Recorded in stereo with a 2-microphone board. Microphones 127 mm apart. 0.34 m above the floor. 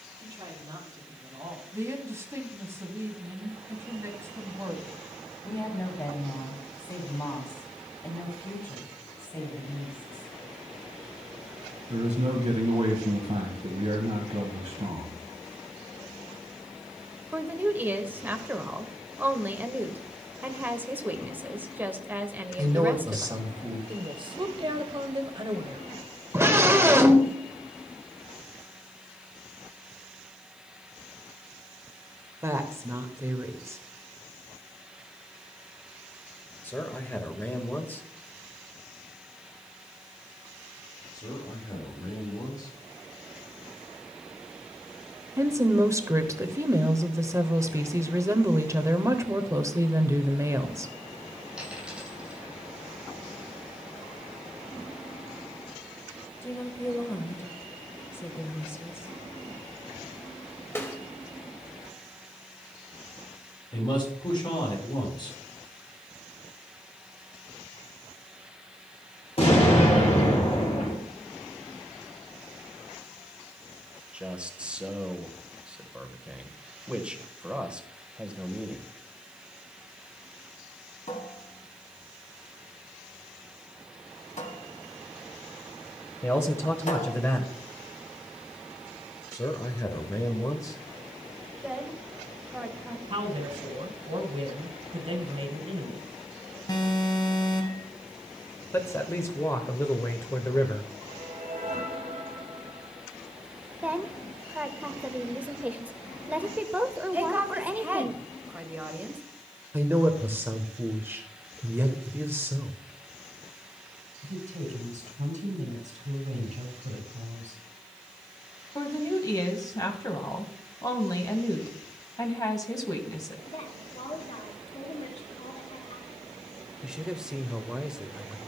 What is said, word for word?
We try not to be at all. The indistinctness of evening is makes them work. We have no bedrock, save the moss, and no future, save the beasts. There is no getting away from the fact that we are not going strong. For the newt is, after all, only a newt, and has his weaknesses, just as any of the rest of us. And will swoop down upon them unaware. That's not theories. Sir, I had a ram once. Sir, I had a ram once. Hence, in most groups, the females of the several species resemble each other much more closely than do the males. Do not be alarmed, said Dionysius. They must push on at once. Just so, said Barbicane, which, for us, has no meaning. They also talked much of the battle. Sir, I had a ram once. Then, how therefore, or when, could they be made an enemy? Let's at least walk a little way toward the river. Then, cried Cassidy, losing patience, let it be both or one or anything, head, cried the audience. I know it must sound foolish, and yet it is so. It had taken us twenty minutes to arrange our protocols. For the newt is, after all, only a newt, and has his weaknesses. You should have seen how wisely I went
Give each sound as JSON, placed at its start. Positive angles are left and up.
{"t": 0.2, "sound": "a woman speaking", "side_deg": -30, "distance_m": 7.5}
{"t": 1.7, "sound": "a man speaking", "side_deg": -20, "distance_m": 2.5}
{"t": 5.4, "sound": "a woman speaking", "side_deg": 25, "distance_m": 2.0}
{"t": 11.9, "sound": "a man speaking", "side_deg": -55, "distance_m": 1.6}
{"t": 17.3, "sound": "a woman speaking", "side_deg": -15, "distance_m": 1.1}
{"t": 22.6, "sound": "a man speaking", "side_deg": -30, "distance_m": 1.8}
{"t": 23.9, "sound": "a woman speaking", "side_deg": -40, "distance_m": 1.2}
{"t": 26.3, "sound": "a scream", "side_deg": -20, "distance_m": 1.5}
{"t": 32.4, "sound": "a woman speaking", "side_deg": -20, "distance_m": 1.0}
{"t": 36.6, "sound": "a man speaking", "side_deg": 15, "distance_m": 1.6}
{"t": 41.1, "sound": "a man speaking", "side_deg": 30, "distance_m": 6.0}
{"t": 45.4, "sound": "a woman speaking", "side_deg": -25, "distance_m": 1.0}
{"t": 51.6, "sound": "a dropped coin", "side_deg": -5, "distance_m": 7.0}
{"t": 56.4, "sound": "a woman speaking", "side_deg": 20, "distance_m": 1.5}
{"t": 60.8, "sound": "a snare drum", "side_deg": 20, "distance_m": 1.9}
{"t": 63.7, "sound": "a man speaking", "side_deg": 35, "distance_m": 5.5}
{"t": 69.4, "sound": "an explosion", "side_deg": 50, "distance_m": 6.0}
{"t": 74.1, "sound": "a man speaking", "side_deg": -10, "distance_m": 1.4}
{"t": 81.1, "sound": "a cupboard door", "side_deg": 65, "distance_m": 1.9}
{"t": 86.2, "sound": "a man speaking", "side_deg": 20, "distance_m": 1.3}
{"t": 89.3, "sound": "a man speaking", "side_deg": 25, "distance_m": 1.0}
{"t": 91.6, "sound": "a woman speaking", "side_deg": -5, "distance_m": 1.7}
{"t": 93.1, "sound": "a man speaking", "side_deg": -50, "distance_m": 2.5}
{"t": 96.7, "sound": "an alarm", "side_deg": 30, "distance_m": 1.8}
{"t": 98.7, "sound": "a man speaking", "side_deg": 20, "distance_m": 1.0}
{"t": 101.1, "sound": "a whoosh", "side_deg": -80, "distance_m": 4.0}
{"t": 103.8, "sound": "a woman speaking", "side_deg": -10, "distance_m": 0.8}
{"t": 107.1, "sound": "a woman speaking", "side_deg": -15, "distance_m": 1.2}
{"t": 109.7, "sound": "a man speaking", "side_deg": -15, "distance_m": 1.2}
{"t": 114.2, "sound": "a woman speaking", "side_deg": -70, "distance_m": 4.5}
{"t": 118.8, "sound": "a woman speaking", "side_deg": 30, "distance_m": 1.9}
{"t": 123.5, "sound": "a woman speaking", "side_deg": 55, "distance_m": 3.0}
{"t": 126.8, "sound": "a man speaking", "side_deg": -5, "distance_m": 0.9}